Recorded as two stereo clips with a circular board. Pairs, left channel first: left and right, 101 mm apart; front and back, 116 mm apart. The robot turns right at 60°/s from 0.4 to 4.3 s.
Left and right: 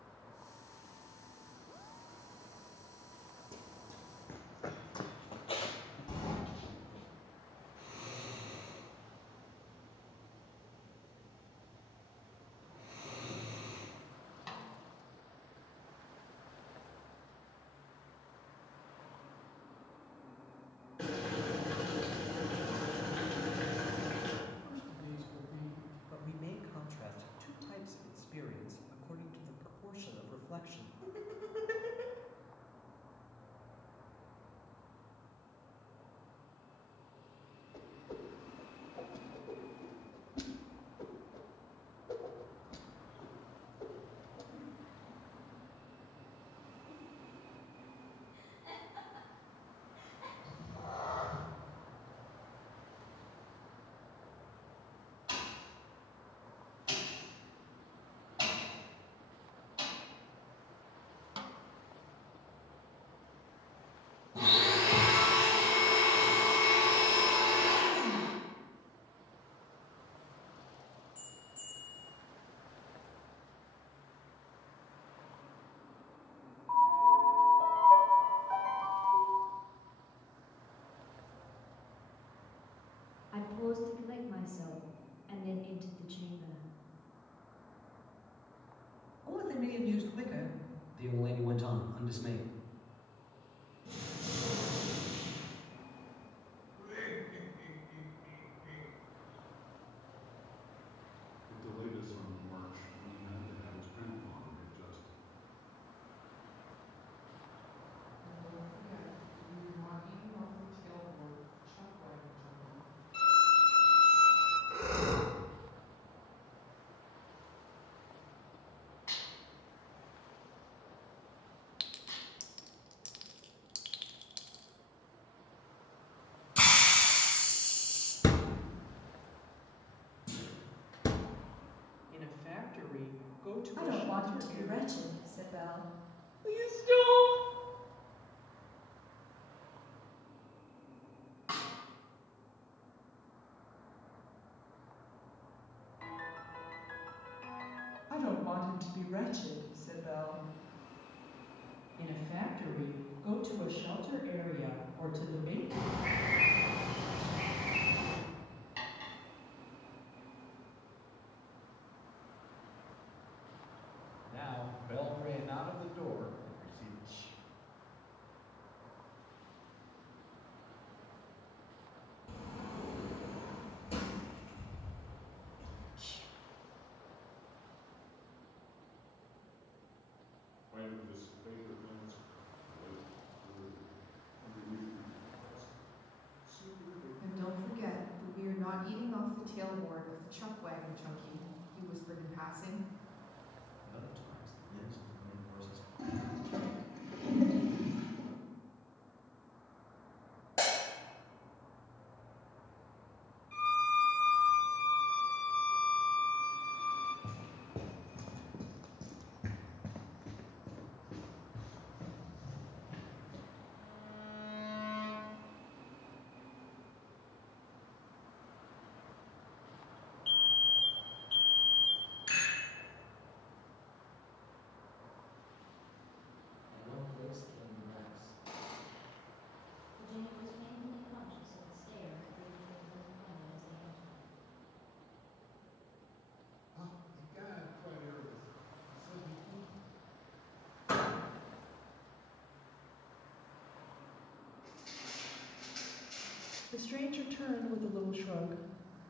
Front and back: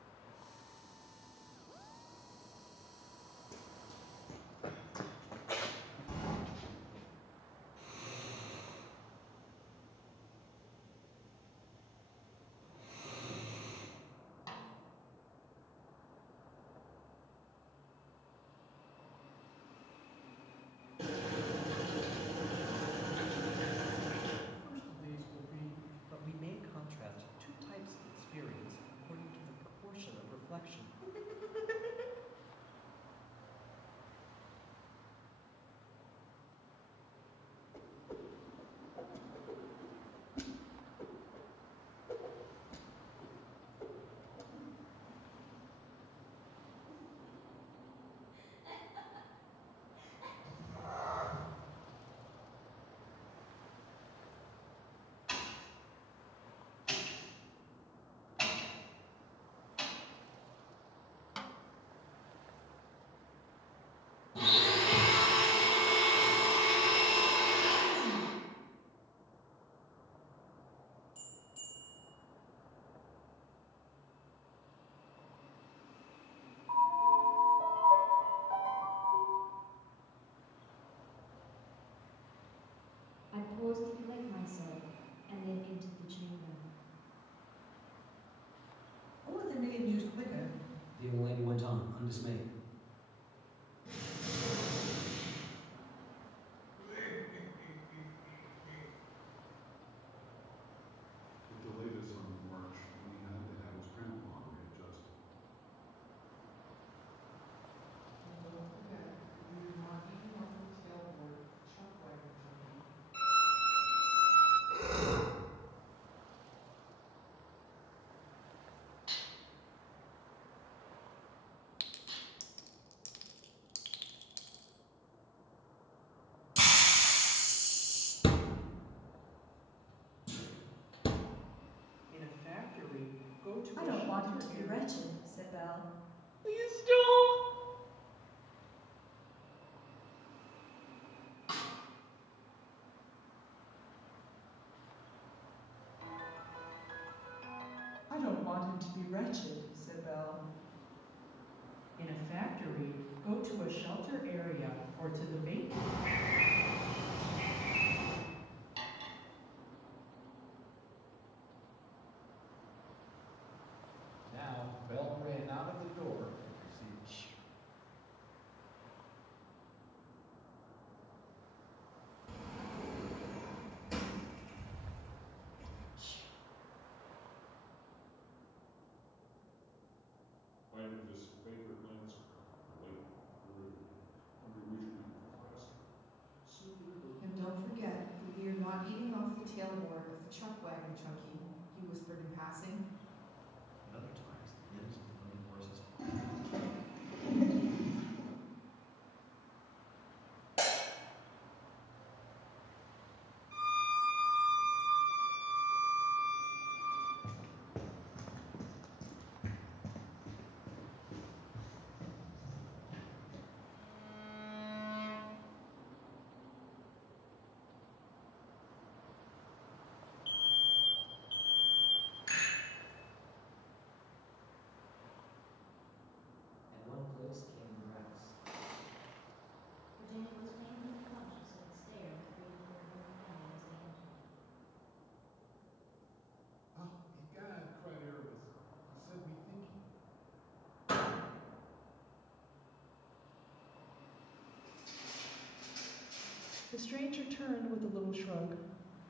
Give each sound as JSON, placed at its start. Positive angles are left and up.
{"t": 3.5, "sound": "running footsteps", "azimuth_deg": -70, "distance_m": 0.8}
{"t": 6.1, "sound": "a sliding door", "azimuth_deg": 50, "distance_m": 3.0}
{"t": 7.8, "sound": "snoring", "azimuth_deg": -155, "distance_m": 3.5}
{"t": 14.5, "sound": "a snare drum", "azimuth_deg": -5, "distance_m": 1.1}
{"t": 21.0, "sound": "boiling", "azimuth_deg": 170, "distance_m": 3.5}
{"t": 24.5, "sound": "a man speaking", "azimuth_deg": 60, "distance_m": 2.0}
{"t": 26.1, "sound": "a man speaking", "azimuth_deg": 115, "distance_m": 1.1}
{"t": 31.0, "sound": "laughter", "azimuth_deg": -65, "distance_m": 1.3}
{"t": 37.7, "sound": "a whoosh", "azimuth_deg": 60, "distance_m": 0.8}
{"t": 44.5, "sound": "a giggle", "azimuth_deg": -155, "distance_m": 3.5}
{"t": 50.4, "sound": "a cat meowing", "azimuth_deg": 120, "distance_m": 1.1}
{"t": 55.3, "sound": "a pop", "azimuth_deg": -85, "distance_m": 2.0}
{"t": 61.4, "sound": "a snare drum", "azimuth_deg": -90, "distance_m": 0.5}
{"t": 64.3, "sound": "a blender", "azimuth_deg": -35, "distance_m": 3.0}
{"t": 71.2, "sound": "a bell", "azimuth_deg": -15, "distance_m": 4.0}
{"t": 76.7, "sound": "a piano", "azimuth_deg": 180, "distance_m": 1.0}
{"t": 83.3, "sound": "a woman speaking", "azimuth_deg": 170, "distance_m": 3.0}
{"t": 89.3, "sound": "a man speaking", "azimuth_deg": -165, "distance_m": 2.0}
{"t": 93.8, "sound": "an explosion", "azimuth_deg": -80, "distance_m": 2.5}
{"t": 96.8, "sound": "laughter", "azimuth_deg": -5, "distance_m": 4.0}
{"t": 101.5, "sound": "a man speaking", "azimuth_deg": 55, "distance_m": 3.0}
{"t": 108.2, "sound": "a woman speaking", "azimuth_deg": 5, "distance_m": 2.5}
{"t": 113.1, "sound": "a violin", "azimuth_deg": 70, "distance_m": 0.6}
{"t": 114.7, "sound": "breathing", "azimuth_deg": -150, "distance_m": 2.0}
{"t": 119.1, "sound": "dishes clattering", "azimuth_deg": 150, "distance_m": 1.4}
{"t": 121.8, "sound": "a clink", "azimuth_deg": -30, "distance_m": 0.6}
{"t": 126.6, "sound": "a hiss", "azimuth_deg": 165, "distance_m": 1.0}
{"t": 128.2, "sound": "a thud", "azimuth_deg": 35, "distance_m": 0.6}
{"t": 130.3, "sound": "a clunk", "azimuth_deg": 40, "distance_m": 3.0}
{"t": 132.1, "sound": "a woman speaking", "azimuth_deg": -165, "distance_m": 1.6}
{"t": 133.8, "sound": "a woman speaking", "azimuth_deg": -50, "distance_m": 2.0}
{"t": 136.4, "sound": "crying", "azimuth_deg": -105, "distance_m": 0.7}
{"t": 141.5, "sound": "a snare drum", "azimuth_deg": -30, "distance_m": 2.0}
{"t": 146.0, "sound": "a piano", "azimuth_deg": 160, "distance_m": 0.8}
{"t": 148.1, "sound": "a woman speaking", "azimuth_deg": 40, "distance_m": 2.0}
{"t": 152.0, "sound": "a woman speaking", "azimuth_deg": -115, "distance_m": 4.0}
{"t": 155.7, "sound": "a bird", "azimuth_deg": -5, "distance_m": 3.5}
{"t": 158.8, "sound": "cutlery clinking", "azimuth_deg": -155, "distance_m": 1.3}
{"t": 164.3, "sound": "a man speaking", "azimuth_deg": 150, "distance_m": 1.7}
{"t": 167.1, "sound": "whispering", "azimuth_deg": -85, "distance_m": 1.1}
{"t": 172.3, "sound": "a sliding door", "azimuth_deg": 85, "distance_m": 1.9}
{"t": 176.0, "sound": "whispering", "azimuth_deg": 170, "distance_m": 1.7}
{"t": 180.7, "sound": "a man speaking", "azimuth_deg": -30, "distance_m": 3.5}
{"t": 187.2, "sound": "a woman speaking", "azimuth_deg": -160, "distance_m": 4.0}
{"t": 193.8, "sound": "a man speaking", "azimuth_deg": -100, "distance_m": 2.5}
{"t": 196.0, "sound": "a toilet flushing", "azimuth_deg": -40, "distance_m": 3.5}
{"t": 200.6, "sound": "breaking glass", "azimuth_deg": 30, "distance_m": 4.5}
{"t": 203.5, "sound": "a violin", "azimuth_deg": 145, "distance_m": 1.2}
{"t": 207.2, "sound": "footsteps", "azimuth_deg": -105, "distance_m": 1.6}
{"t": 213.7, "sound": "a violin", "azimuth_deg": 145, "distance_m": 2.0}
{"t": 220.3, "sound": "a fire alarm", "azimuth_deg": 15, "distance_m": 2.5}
{"t": 222.3, "sound": "a rattle", "azimuth_deg": 55, "distance_m": 4.0}
{"t": 226.7, "sound": "a man speaking", "azimuth_deg": -55, "distance_m": 2.5}
{"t": 228.4, "sound": "a gunshot", "azimuth_deg": 100, "distance_m": 1.5}
{"t": 230.0, "sound": "a woman speaking", "azimuth_deg": 135, "distance_m": 2.5}
{"t": 236.8, "sound": "a man speaking", "azimuth_deg": -125, "distance_m": 1.7}
{"t": 240.9, "sound": "a door slam", "azimuth_deg": 30, "distance_m": 2.0}
{"t": 244.6, "sound": "crushing", "azimuth_deg": 5, "distance_m": 1.3}
{"t": 246.7, "sound": "a woman speaking", "azimuth_deg": 55, "distance_m": 0.9}